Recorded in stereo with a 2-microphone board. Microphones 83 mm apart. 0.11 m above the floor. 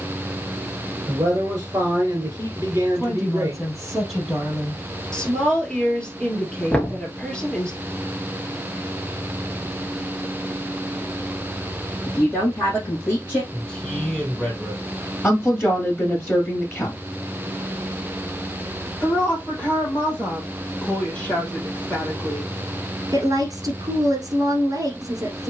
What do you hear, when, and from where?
1.1 s a man speaking: 25° right (ahead or behind), 1.9 m
2.9 s a woman speaking: 5° left (ahead or behind), 3 m
5.1 s a woman speaking: 10° left (ahead or behind), 2 m
6.7 s knocking: 15° left (ahead or behind), 0.9 m
12.1 s a woman speaking: 25° left (ahead or behind), 3 m
13.5 s a man speaking: 10° left (ahead or behind), 3.5 m
15.2 s a woman speaking: 20° left (ahead or behind), 1.6 m
19.0 s a woman speaking: 15° left (ahead or behind), 3 m
23.1 s a woman speaking: 45° right (ahead or behind), 1.5 m